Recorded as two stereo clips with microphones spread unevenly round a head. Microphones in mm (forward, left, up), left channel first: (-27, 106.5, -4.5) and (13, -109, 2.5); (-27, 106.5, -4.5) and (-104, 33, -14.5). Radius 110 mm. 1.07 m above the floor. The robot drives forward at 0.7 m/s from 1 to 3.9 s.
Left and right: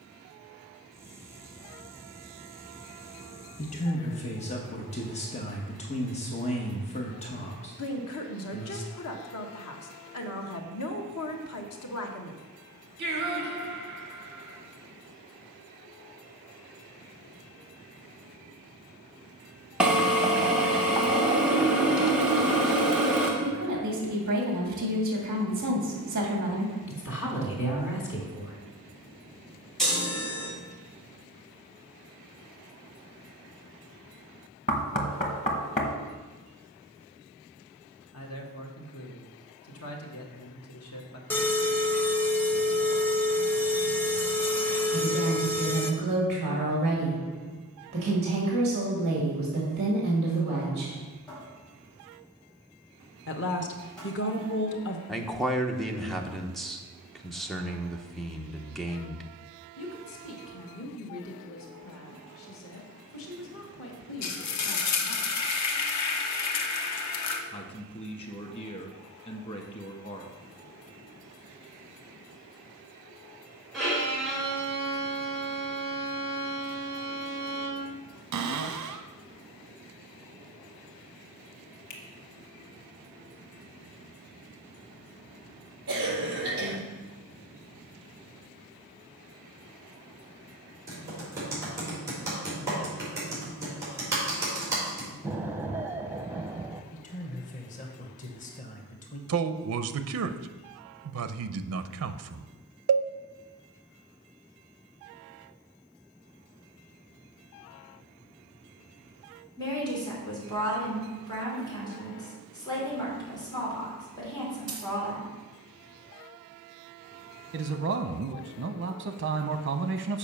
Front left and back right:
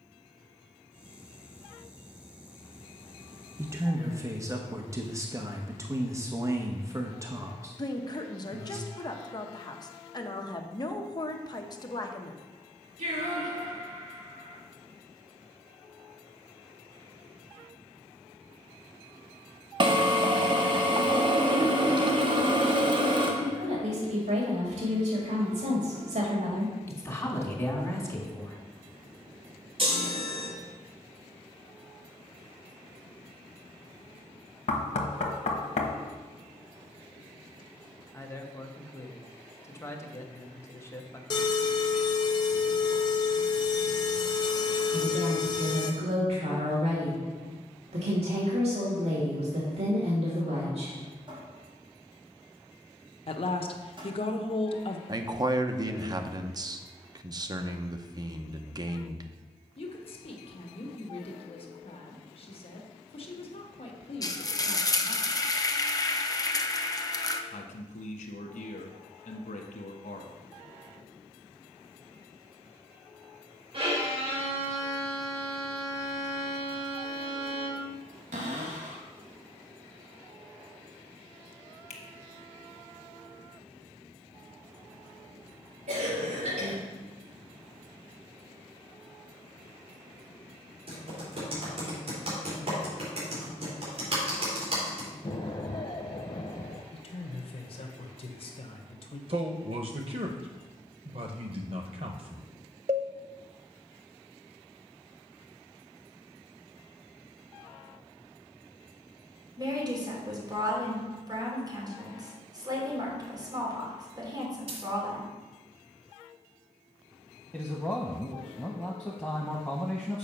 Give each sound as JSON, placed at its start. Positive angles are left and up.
{"t": 3.6, "sound": "a man speaking", "azimuth_deg": 155, "distance_m": 0.7}
{"t": 7.8, "sound": "a woman speaking", "azimuth_deg": 95, "distance_m": 1.1}
{"t": 13.0, "sound": "singing", "azimuth_deg": -125, "distance_m": 1.7}
{"t": 19.8, "sound": "a drill", "azimuth_deg": -165, "distance_m": 1.2}
{"t": 23.4, "sound": "a woman speaking", "azimuth_deg": -130, "distance_m": 2.0}
{"t": 26.9, "sound": "a woman speaking", "azimuth_deg": 110, "distance_m": 3.0}
{"t": 29.8, "sound": "a chime", "azimuth_deg": -170, "distance_m": 4.0}
{"t": 34.7, "sound": "knocking", "azimuth_deg": 45, "distance_m": 1.1}
{"t": 38.1, "sound": "a man speaking", "azimuth_deg": 110, "distance_m": 1.4}
{"t": 41.3, "sound": "an alarm", "azimuth_deg": 30, "distance_m": 0.6}
{"t": 44.9, "sound": "a woman speaking", "azimuth_deg": -140, "distance_m": 2.0}
{"t": 51.3, "sound": "a cupboard door", "azimuth_deg": -175, "distance_m": 4.5}
{"t": 53.3, "sound": "a woman speaking", "azimuth_deg": 70, "distance_m": 1.0}
{"t": 55.1, "sound": "a man speaking", "azimuth_deg": -170, "distance_m": 0.8}
{"t": 59.8, "sound": "a woman speaking", "azimuth_deg": 75, "distance_m": 1.5}
{"t": 64.2, "sound": "frying", "azimuth_deg": 100, "distance_m": 0.9}
{"t": 67.5, "sound": "a man speaking", "azimuth_deg": 35, "distance_m": 1.0}
{"t": 73.7, "sound": "a violin", "azimuth_deg": -170, "distance_m": 3.0}
{"t": 78.3, "sound": "a cupboard door", "azimuth_deg": -95, "distance_m": 0.7}
{"t": 81.9, "sound": "a finger snap", "azimuth_deg": 50, "distance_m": 1.5}
{"t": 85.9, "sound": "a cough", "azimuth_deg": -120, "distance_m": 3.5}
{"t": 90.9, "sound": "typing on a keyboard", "azimuth_deg": -155, "distance_m": 4.0}
{"t": 95.2, "sound": "an explosion", "azimuth_deg": 0, "distance_m": 0.5}
{"t": 96.9, "sound": "a man speaking", "azimuth_deg": 55, "distance_m": 0.9}
{"t": 99.3, "sound": "a man speaking", "azimuth_deg": -95, "distance_m": 0.5}
{"t": 102.9, "sound": "a cowbell", "azimuth_deg": -100, "distance_m": 0.6}
{"t": 109.6, "sound": "a woman speaking", "azimuth_deg": 170, "distance_m": 3.5}
{"t": 114.7, "sound": "a dropped coin", "azimuth_deg": -140, "distance_m": 1.4}
{"t": 117.5, "sound": "a man speaking", "azimuth_deg": -50, "distance_m": 0.5}